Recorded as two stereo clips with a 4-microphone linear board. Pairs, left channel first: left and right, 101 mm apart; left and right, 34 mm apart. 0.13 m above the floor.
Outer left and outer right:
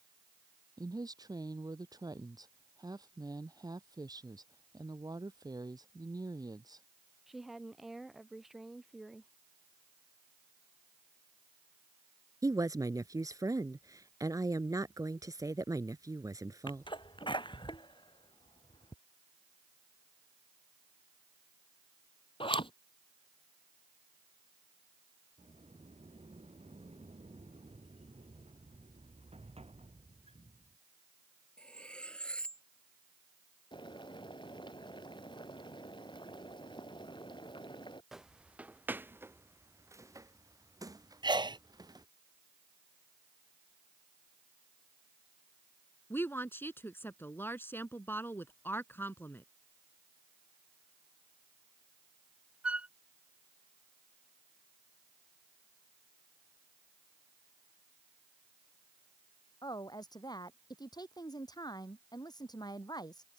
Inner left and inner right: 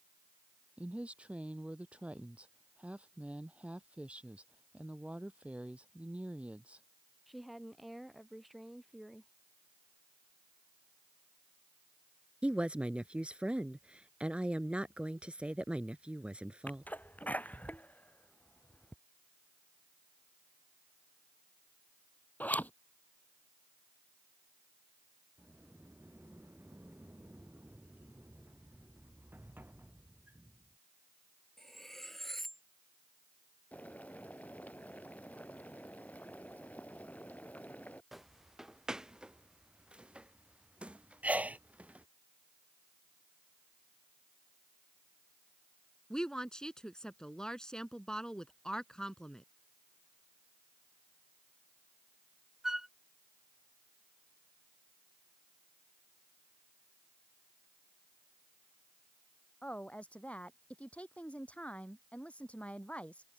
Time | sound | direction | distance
0.8 | a woman speaking | 40° right (ahead or behind) | ?
7.3 | a woman speaking | centre (ahead or behind) | ?
12.4 | a woman speaking | 35° right (ahead or behind) | ?
16.7 | a sneeze | 50° left (ahead or behind) | ?
22.4 | a zipper | 60° left (ahead or behind) | ?
25.4 | a sliding door | 85° right | ?
31.6 | cutlery clinking | 10° left (ahead or behind) | ?
33.7 | boiling | 50° left (ahead or behind) | ?
38.1 | footsteps | 5° right (ahead or behind) | ?
41.2 | a sneeze | 45° right (ahead or behind) | ?
46.1 | a woman speaking | 20° left (ahead or behind) | ?
52.6 | a flute | 10° right (ahead or behind) | ?
59.6 | a woman speaking | 40° left (ahead or behind) | ?